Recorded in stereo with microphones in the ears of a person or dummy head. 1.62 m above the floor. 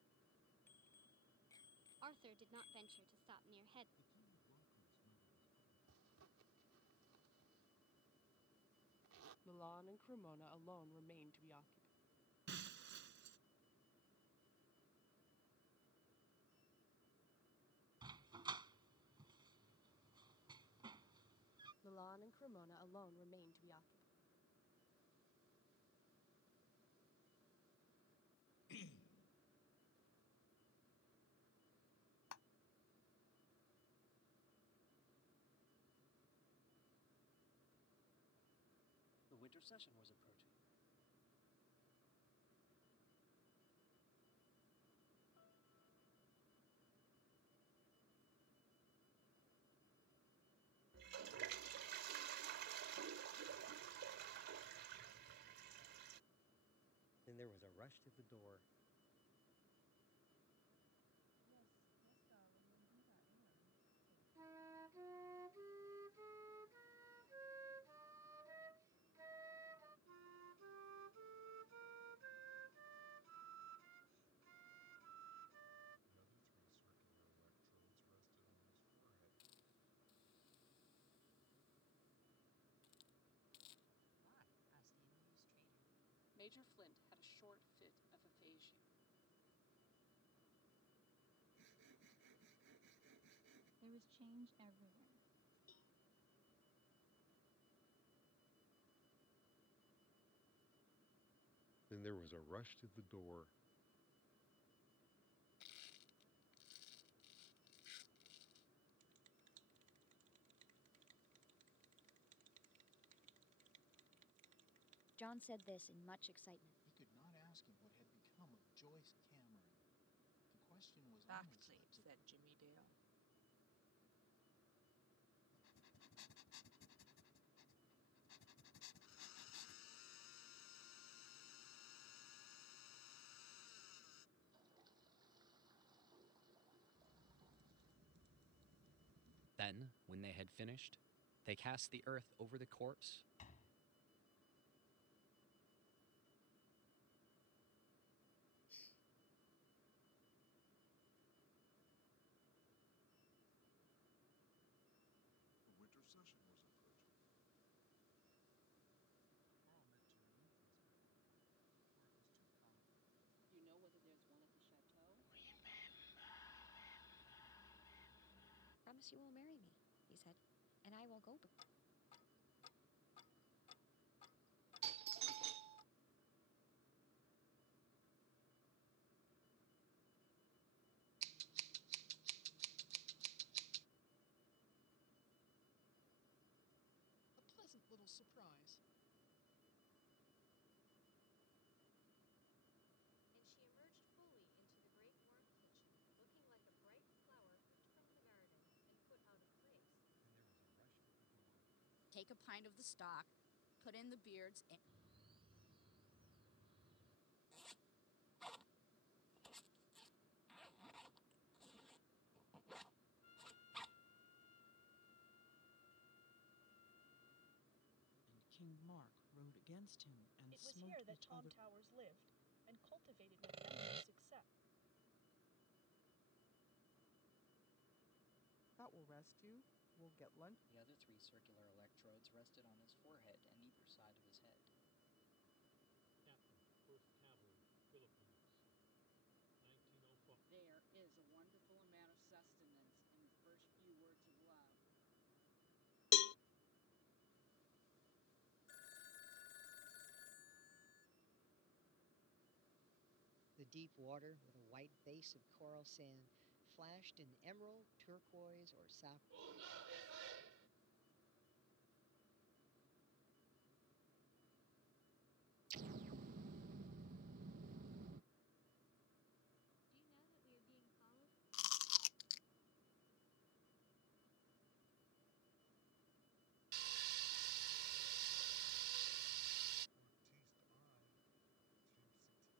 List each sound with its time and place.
0.7 s a bicycle bell: 15° left (ahead or behind); by 3.0 s 35° left (ahead or behind)
2.0 s a woman speaking: 25° right (ahead or behind)
4.0 s a man speaking: 60° left (ahead or behind)
5.9 s a zipper: 85° right
9.4 s a woman speaking: 10° left (ahead or behind)
12.5 s breaking glass: 60° right (ahead or behind)
18.0 s a dog barking: 25° right (ahead or behind)
21.8 s a woman speaking: 20° left (ahead or behind)
28.7 s throat clearing: 65° left (ahead or behind)
32.3 s a clap: 85° left
39.3 s a man speaking: 30° left (ahead or behind)
45.4 s a piano: 75° left (ahead or behind)
50.9 s a toilet flushing: 55° right (ahead or behind)
57.3 s a man speaking: 15° left (ahead or behind)
61.5 s a woman speaking: 75° right (ahead or behind)
64.3 s a flute: 15° right (ahead or behind)
70.1 s a flute: 70° right (ahead or behind)
76.1 s a man speaking: 70° right (ahead or behind)
79.4 s a hiss: 30° left (ahead or behind)
84.2 s a woman speaking: 90° right
86.3 s a woman speaking: 25° left (ahead or behind)
91.6 s sawing: 65° right (ahead or behind)
93.8 s a woman speaking: 35° right (ahead or behind)
95.7 s a cowbell: 45° left (ahead or behind)
101.9 s a man speaking: 10° left (ahead or behind)
105.6 s crushing: 60° left (ahead or behind)
109.0 s a finger snap: 40° right (ahead or behind)
115.2 s a woman speaking: 10° left (ahead or behind)
116.8 s a man speaking: 20° left (ahead or behind)
121.3 s a woman speaking: 80° right
125.5 s breathing: 70° left (ahead or behind)
129.0 s a blender: 75° left (ahead or behind)
134.4 s a toilet flushing: 20° right (ahead or behind)
136.9 s a crack: 55° right (ahead or behind)
139.6 s a man speaking: 35° right (ahead or behind)
143.4 s a door slam: 40° left (ahead or behind)
148.7 s a hiss: 10° left (ahead or behind)
155.7 s a man speaking: 90° left
159.7 s a man speaking: 80° right
163.5 s a woman speaking: 40° right (ahead or behind)
164.9 s whispering: 20° left (ahead or behind)
168.9 s a woman speaking: 45° left (ahead or behind)
171.6 s ticking: 40° left (ahead or behind)
174.8 s a doorbell: 35° right (ahead or behind)
181.2 s scissors: 40° right (ahead or behind)
187.4 s a woman speaking: 45° left (ahead or behind)
193.3 s a woman speaking: 85° left
200.2 s a man speaking: 45° right (ahead or behind)
202.1 s a woman speaking: 55° left (ahead or behind)
204.9 s a bird: 30° right (ahead or behind)
207.5 s a zipper: centre (ahead or behind)
213.2 s a trumpet: 40° left (ahead or behind)
218.3 s a woman speaking: 70° left (ahead or behind)
220.5 s a woman speaking: 35° right (ahead or behind)
223.4 s sawing: 30° right (ahead or behind)
228.8 s a woman speaking: 15° left (ahead or behind)
230.7 s a man speaking: 25° left (ahead or behind)
236.2 s a man speaking: 25° right (ahead or behind)
240.5 s a woman speaking: 55° right (ahead or behind)
246.1 s a cowbell: 55° left (ahead or behind)
248.7 s a phone ringing: 55° left (ahead or behind)
253.6 s a man speaking: 35° right (ahead or behind)
259.3 s a shout: 70° right (ahead or behind)
265.7 s an explosion: 45° right (ahead or behind)
269.9 s a woman speaking: 30° left (ahead or behind)
271.5 s chewing: 75° left (ahead or behind)
276.7 s sawing: 55° right (ahead or behind)
280.0 s a man speaking: 60° right (ahead or behind)